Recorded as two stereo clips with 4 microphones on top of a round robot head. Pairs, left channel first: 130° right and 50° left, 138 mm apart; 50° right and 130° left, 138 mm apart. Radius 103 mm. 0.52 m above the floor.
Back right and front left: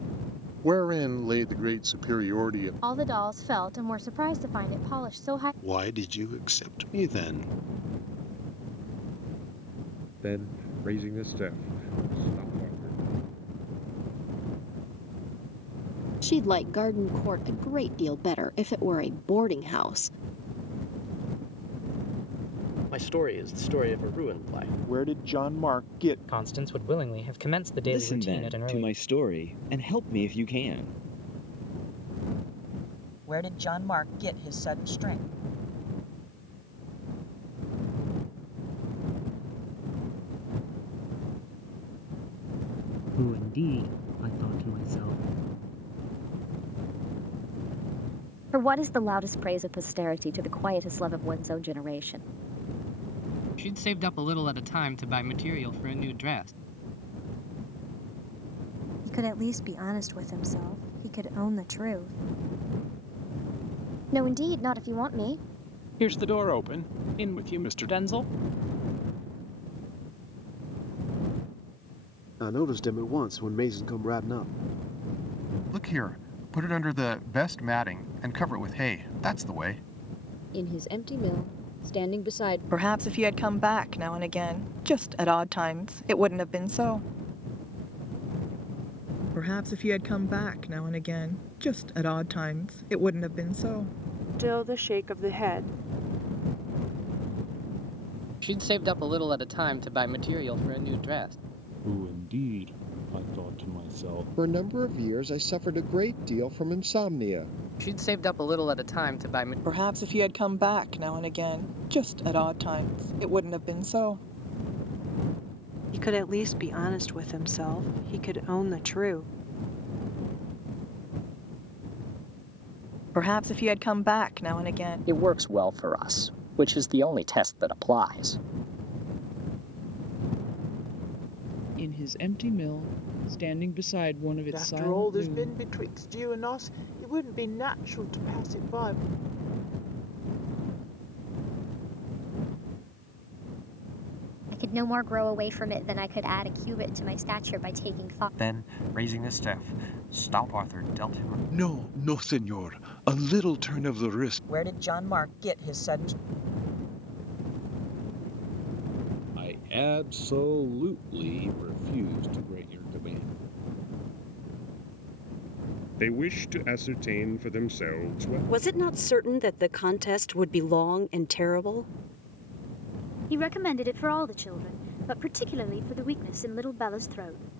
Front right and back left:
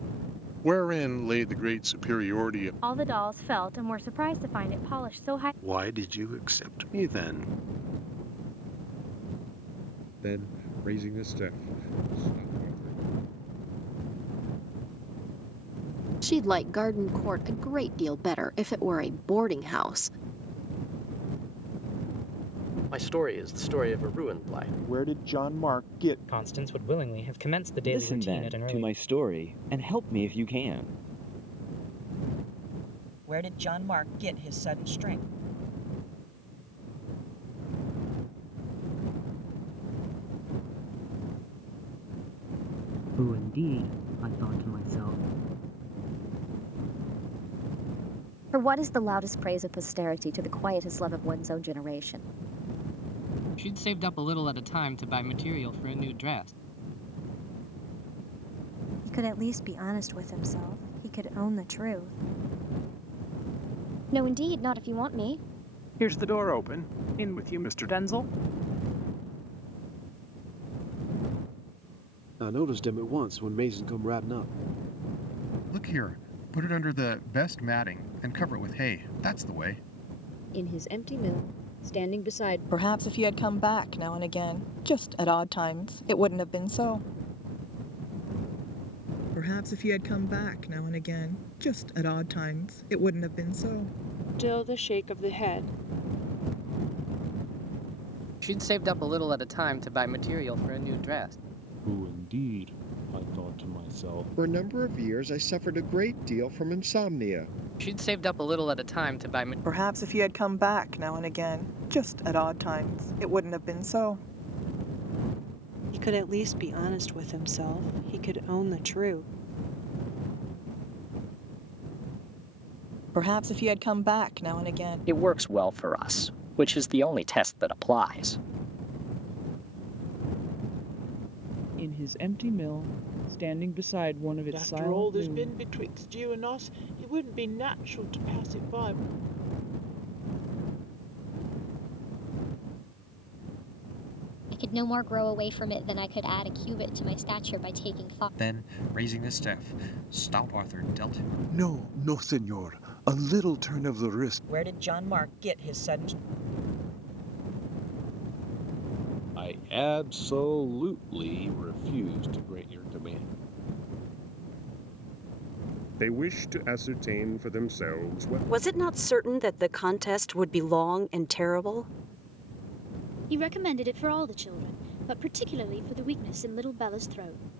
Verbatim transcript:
Wherein lay the great superiority of... All the dolls felt and were surprised to find it polished so high. Why did you accept me then? Then, raising the stick. She'd like Garden Court a great deal better if it were a boarding house. My story is the story of a ruined life. Where did John Mark get... Constance would willingly have commenced the daily Listen routine then at an early... to my story, and help me if you can. Where did John Mark get his sudden strength? Who indeed, I thought to myself. For what is the loudest praise of posterity to the quietest love of one's own generation? She'd saved up a little at a time to buy material for a new dress. He could at least be honest with himself. He could own the truth. No, indeed, not if you want me. Here's the door open. In with you, Mister Denzel. I noticed him at once when Mason come riding up. Look here. Put it under the best matting and cover it with hay. That's the way. In his empty mill, standing beside... Perhaps if you had come back now and again, just at odd times, it wouldn't have been so. Perhaps if you had come back now and again, just at odd times, it wouldn't have been so. Still the shake of the head. She'd saved up a little at a time to buy material for a new dress. Who indeed, I thought to myself. For a number of years, I suffered a great deal from insomnia. She'd saved up a little at a time to buy... Perhaps if you had come back now and again, just at odd times, it wouldn't have been so. He could at least be honest with himself. He could own the truth. Perhaps if you had come back now and again... It works well for us, which is the only test that applies. In his empty mill, standing beside one of its silent After all there's been betwixt you and us, it wouldn't be natural to pass it by. I could no more grow away from it than I could add a cubit to my stature by taking thought. Then, raising the staff, stout Arthur dealt him a... No, no, senor. A little turn of the wrist. Where did John Mark get his sudden... I absolutely refuse to grant your demand. They wish to ascertain for themselves what... Was it not certain that the contest would be long and terrible? He recommended it for all the children, but particularly for the weakness in little Bella's throat.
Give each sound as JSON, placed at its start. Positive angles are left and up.
{"t": 0.6, "sound": "a man speaking", "azimuth_deg": 45}
{"t": 2.8, "sound": "a woman speaking", "azimuth_deg": 70}
{"t": 5.6, "sound": "a man speaking", "azimuth_deg": -155}
{"t": 10.2, "sound": "a man speaking", "azimuth_deg": 125}
{"t": 16.2, "sound": "a woman speaking", "azimuth_deg": -140}
{"t": 22.9, "sound": "a man speaking", "azimuth_deg": -140}
{"t": 24.9, "sound": "a man speaking", "azimuth_deg": -90}
{"t": 26.3, "sound": "a man speaking", "azimuth_deg": -80}
{"t": 27.8, "sound": "a man speaking", "azimuth_deg": -150}
{"t": 33.3, "sound": "a man speaking", "azimuth_deg": 170}
{"t": 43.2, "sound": "a man speaking", "azimuth_deg": -150}
{"t": 48.5, "sound": "a woman speaking", "azimuth_deg": 95}
{"t": 53.6, "sound": "a man speaking", "azimuth_deg": -95}
{"t": 59.0, "sound": "a woman speaking", "azimuth_deg": 85}
{"t": 64.1, "sound": "a woman speaking", "azimuth_deg": 95}
{"t": 66.0, "sound": "a woman speaking", "azimuth_deg": -115}
{"t": 72.4, "sound": "a man speaking", "azimuth_deg": 175}
{"t": 75.7, "sound": "a man speaking", "azimuth_deg": -40}
{"t": 80.5, "sound": "a woman speaking", "azimuth_deg": -80}
{"t": 82.7, "sound": "a woman speaking", "azimuth_deg": -25}
{"t": 89.3, "sound": "a woman speaking", "azimuth_deg": -50}
{"t": 94.4, "sound": "a woman speaking", "azimuth_deg": -20}
{"t": 98.4, "sound": "a man speaking", "azimuth_deg": 80}
{"t": 101.8, "sound": "a man speaking", "azimuth_deg": 90}
{"t": 104.4, "sound": "a man speaking", "azimuth_deg": 100}
{"t": 107.8, "sound": "a man speaking", "azimuth_deg": -130}
{"t": 109.7, "sound": "a woman speaking", "azimuth_deg": 70}
{"t": 115.9, "sound": "a woman speaking", "azimuth_deg": 150}
{"t": 123.2, "sound": "a woman speaking", "azimuth_deg": 155}
{"t": 125.1, "sound": "a man speaking", "azimuth_deg": 35}
{"t": 131.8, "sound": "a woman speaking", "azimuth_deg": -155}
{"t": 134.5, "sound": "a woman speaking", "azimuth_deg": 165}
{"t": 144.5, "sound": "a woman speaking", "azimuth_deg": -15}
{"t": 148.4, "sound": "a man speaking", "azimuth_deg": -55}
{"t": 151.5, "sound": "a woman speaking", "azimuth_deg": 150}
{"t": 154.5, "sound": "a man speaking", "azimuth_deg": 165}
{"t": 159.4, "sound": "a man speaking", "azimuth_deg": 45}
{"t": 166.0, "sound": "a man speaking", "azimuth_deg": -160}
{"t": 168.5, "sound": "a woman speaking", "azimuth_deg": -135}
{"t": 173.3, "sound": "a woman speaking", "azimuth_deg": 155}